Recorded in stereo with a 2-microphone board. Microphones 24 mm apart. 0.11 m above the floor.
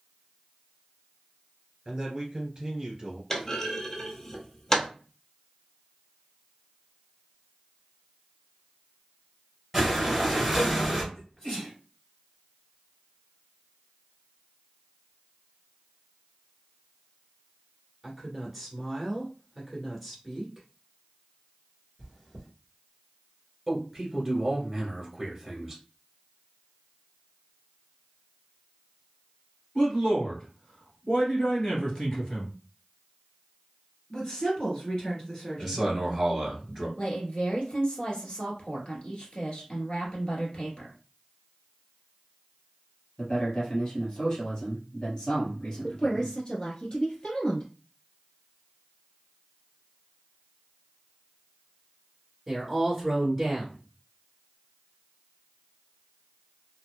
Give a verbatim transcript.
and that we continue to hold. I could not smile. I could not speak. Oh, people do all manner of queer things. Good Lord, why did I never think of him? But Simples returned to the surgeon. I saw Norhala drop. Lay a very thin slice of salt pork on each fish and wrap in buttered paper. The better definition of socialism than some recent. But where is such a lackey to be found? They are all thrown down.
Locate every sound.
1.9 s a man speaking: 25° right (ahead or behind), 1.5 m
3.3 s a clunk: 25° left (ahead or behind), 0.7 m
9.7 s breathing: 5° right (ahead or behind), 1.4 m
11.1 s a sneeze: 20° left (ahead or behind), 1.8 m
18.0 s a woman speaking: 5° right (ahead or behind), 1.2 m
22.0 s chewing: 10° left (ahead or behind), 1.2 m
23.7 s a man speaking: centre (ahead or behind), 1.4 m
29.8 s a man speaking: 30° left (ahead or behind), 1.7 m
34.1 s a woman speaking: 30° left (ahead or behind), 1.9 m
35.6 s a man speaking: 10° left (ahead or behind), 1.3 m
37.0 s a woman speaking: 45° left (ahead or behind), 1.4 m
43.2 s a man speaking: 30° left (ahead or behind), 1.5 m
45.8 s a woman speaking: 30° left (ahead or behind), 1.3 m
52.5 s a man speaking: centre (ahead or behind), 1.1 m